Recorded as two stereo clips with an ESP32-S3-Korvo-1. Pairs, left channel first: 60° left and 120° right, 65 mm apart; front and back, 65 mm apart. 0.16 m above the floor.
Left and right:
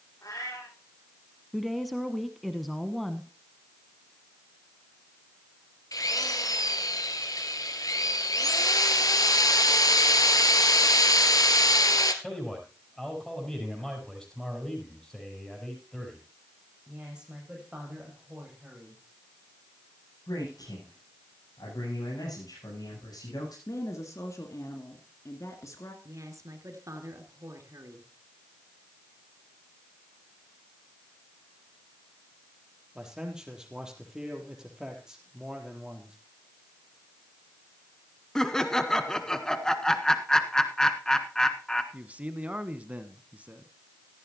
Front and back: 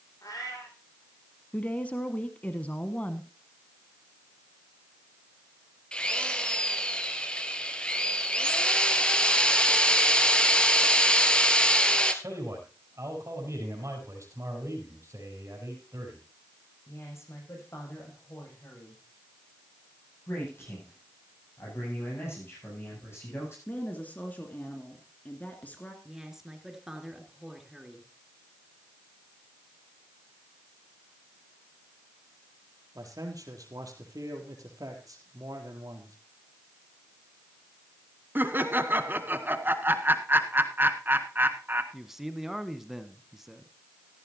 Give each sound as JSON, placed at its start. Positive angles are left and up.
{"t": 0.2, "sound": "a cat meowing", "azimuth_deg": 25, "distance_m": 9.0}
{"t": 1.5, "sound": "a woman speaking", "azimuth_deg": -25, "distance_m": 1.1}
{"t": 5.9, "sound": "a drill", "azimuth_deg": 75, "distance_m": 1.4}
{"t": 12.2, "sound": "a man speaking", "azimuth_deg": 140, "distance_m": 6.0}
{"t": 16.9, "sound": "a woman speaking", "azimuth_deg": -45, "distance_m": 7.5}
{"t": 20.3, "sound": "a man speaking", "azimuth_deg": 50, "distance_m": 7.5}
{"t": 23.7, "sound": "a woman speaking", "azimuth_deg": 60, "distance_m": 2.0}
{"t": 26.1, "sound": "a woman speaking", "azimuth_deg": -100, "distance_m": 2.5}
{"t": 33.0, "sound": "a man speaking", "azimuth_deg": 160, "distance_m": 3.5}
{"t": 38.4, "sound": "laughter", "azimuth_deg": 140, "distance_m": 1.5}
{"t": 41.9, "sound": "a man speaking", "azimuth_deg": -105, "distance_m": 1.1}